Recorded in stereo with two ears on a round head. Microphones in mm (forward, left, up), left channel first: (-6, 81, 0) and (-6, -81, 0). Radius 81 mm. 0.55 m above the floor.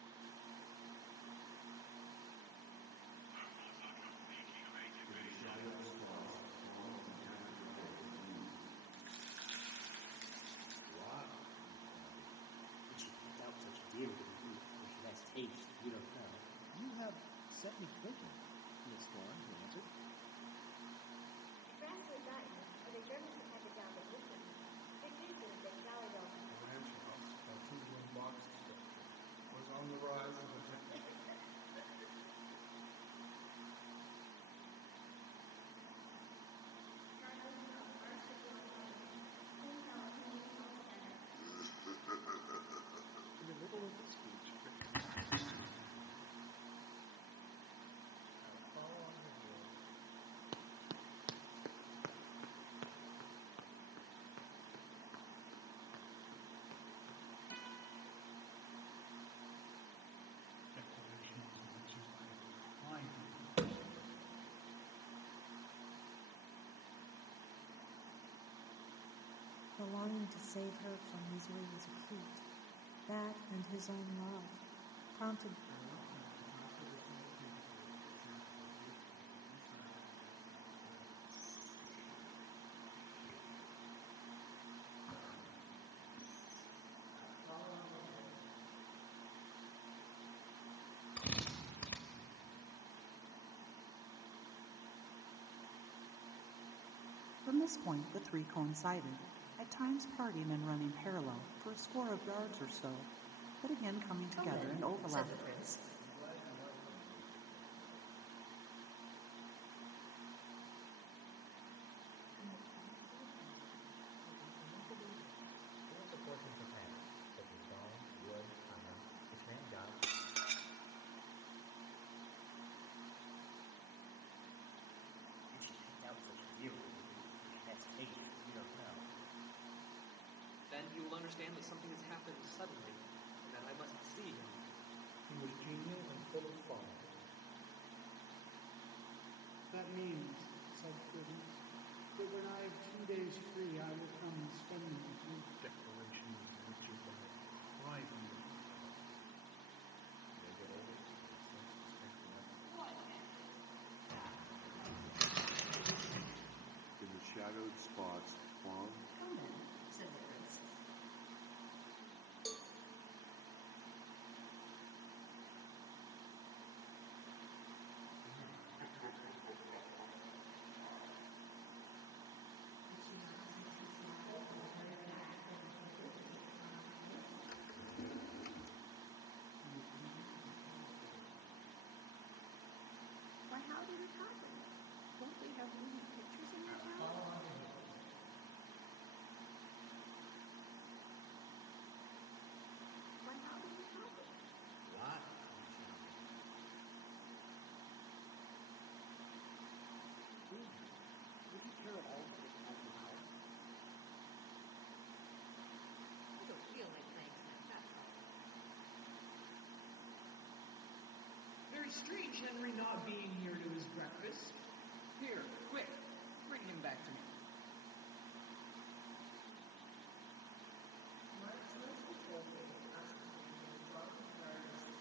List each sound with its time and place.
3.3 s whispering: 45° right (ahead or behind), 1.6 m
5.1 s a man speaking: 75° right (ahead or behind), 9.5 m
8.9 s a crack: 65° right (ahead or behind), 8 m
10.9 s a man speaking: 30° right (ahead or behind), 1.7 m
12.9 s a man speaking: 30° left (ahead or behind), 0.9 m
16.7 s a man speaking: 25° left (ahead or behind), 0.6 m
21.7 s a woman speaking: 10° left (ahead or behind), 2.5 m
26.5 s a man speaking: 40° right (ahead or behind), 2.5 m
30.9 s a giggle: 75° right (ahead or behind), 2.5 m
37.2 s a woman speaking: 5° right (ahead or behind), 9 m
41.3 s laughter: 25° left (ahead or behind), 0.8 m
43.4 s a man speaking: 5° right (ahead or behind), 1.0 m
44.8 s a zipper: 10° left (ahead or behind), 1.7 m
48.4 s a man speaking: 45° right (ahead or behind), 2.5 m
50.5 s running footsteps: 20° right (ahead or behind), 0.7 m; by 57.2 s 80° right, 6 m
57.5 s a guitar: 10° left (ahead or behind), 3.5 m
60.7 s a man speaking: 5° right (ahead or behind), 3.5 m
63.6 s a thud: 35° right (ahead or behind), 0.9 m
69.8 s a woman speaking: 15° left (ahead or behind), 0.7 m
75.7 s a man speaking: 70° right (ahead or behind), 6 m
81.3 s whispering: 5° left (ahead or behind), 5 m
87.1 s a man speaking: 40° right (ahead or behind), 8.5 m
91.2 s a drill: 10° left (ahead or behind), 1.4 m
97.5 s a woman speaking: 15° right (ahead or behind), 0.7 m
104.3 s a woman speaking: 55° right (ahead or behind), 2.5 m
106.0 s a man speaking: 20° right (ahead or behind), 3.5 m
112.3 s a woman speaking: 10° right (ahead or behind), 2.0 m
115.9 s a man speaking: 20° left (ahead or behind), 1.8 m
120.0 s dishes clattering: 35° right (ahead or behind), 0.7 m
125.5 s a man speaking: 15° right (ahead or behind), 2.5 m
130.7 s a man speaking: 5° left (ahead or behind), 1.5 m
135.3 s a man speaking: 15° right (ahead or behind), 2.0 m
139.7 s a man speaking: 50° right (ahead or behind), 1.2 m
145.6 s a man speaking: 10° right (ahead or behind), 1.7 m
150.3 s a man speaking: 45° right (ahead or behind), 2 m
152.6 s a woman speaking: 10° right (ahead or behind), 5.5 m
154.1 s a cupboard door: 65° right (ahead or behind), 3 m
157.0 s a man speaking: 15° right (ahead or behind), 0.8 m
159.2 s a woman speaking: 60° right (ahead or behind), 3.5 m
162.4 s a cowbell: centre (ahead or behind), 1.4 m
168.2 s laughter: 45° right (ahead or behind), 5 m
172.9 s a woman speaking: 80° right, 7 m
177.5 s a drawer: 55° left (ahead or behind), 0.6 m
179.6 s a man speaking: 60° right (ahead or behind), 6 m
183.5 s a woman speaking: 50° right (ahead or behind), 1.0 m
186.7 s a man speaking: 65° right (ahead or behind), 4.5 m
193.2 s a woman speaking: 20° left (ahead or behind), 1.5 m
194.8 s a man speaking: 50° right (ahead or behind), 2 m
200.5 s a man speaking: 10° left (ahead or behind), 1.2 m
206.4 s a woman speaking: 60° right (ahead or behind), 1.9 m
211.7 s a woman speaking: 50° left (ahead or behind), 1.3 m
215.2 s a man speaking: 35° right (ahead or behind), 1.4 m
221.3 s a woman speaking: 25° right (ahead or behind), 8 m